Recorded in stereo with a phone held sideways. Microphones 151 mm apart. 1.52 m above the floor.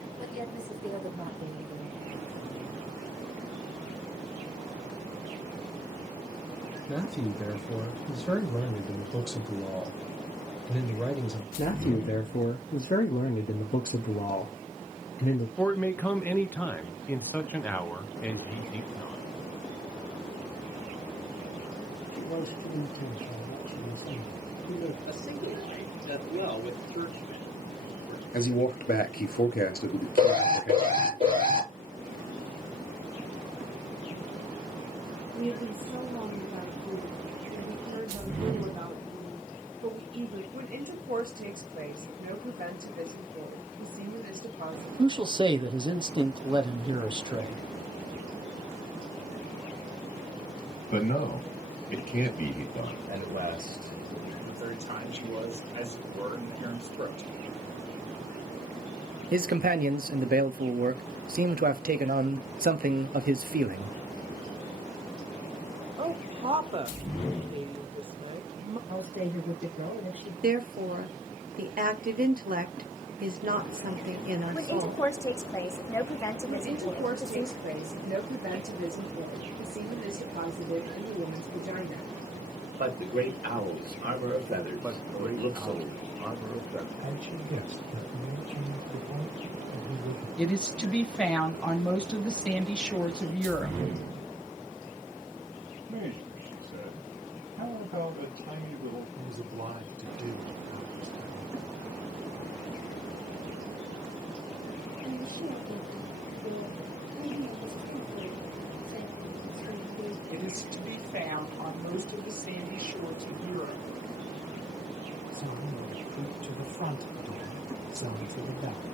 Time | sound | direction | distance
0.2 | a woman speaking | 80° right | 5 m
6.9 | a man speaking | 5° right (ahead or behind) | 1.3 m
11.6 | a man speaking | 55° left (ahead or behind) | 0.8 m
15.6 | a man speaking | 10° left (ahead or behind) | 0.7 m
22.1 | a man speaking | 70° left (ahead or behind) | 1.0 m
25.0 | a man speaking | 75° right (ahead or behind) | 4.5 m
28.3 | a man speaking | 80° left | 0.9 m
30.2 | an alarm | 50° right (ahead or behind) | 3.5 m
35.4 | a woman speaking | 35° right (ahead or behind) | 1.1 m
40.5 | a woman speaking | 65° right (ahead or behind) | 1.9 m
45.0 | a man speaking | 35° right (ahead or behind) | 0.7 m
50.9 | a man speaking | 60° left (ahead or behind) | 1.7 m
53.1 | a man speaking | 75° right (ahead or behind) | 1.5 m
54.4 | a man speaking | 40° right (ahead or behind) | 1.9 m
59.3 | a man speaking | 75° right (ahead or behind) | 0.5 m
66.0 | a woman speaking | 40° right (ahead or behind) | 0.6 m
68.9 | a woman speaking | 55° right (ahead or behind) | 4 m
70.4 | a woman speaking | 70° right (ahead or behind) | 0.9 m
74.5 | a woman speaking | 20° left (ahead or behind) | 0.9 m
76.5 | a woman speaking | 70° right (ahead or behind) | 1.0 m
82.8 | a man speaking | 80° right | 1.7 m
84.8 | a man speaking | 10° right (ahead or behind) | 0.5 m
87.0 | a man speaking | 60° right (ahead or behind) | 3.5 m
90.4 | a woman speaking | 5° left (ahead or behind) | 1.3 m
95.9 | a man speaking | 85° right | 2.5 m
99.2 | a man speaking | 75° right (ahead or behind) | 4 m
105.0 | a woman speaking | 70° right (ahead or behind) | 3.5 m
110.3 | a woman speaking | 70° right (ahead or behind) | 3.5 m
115.3 | a man speaking | 65° right (ahead or behind) | 4 m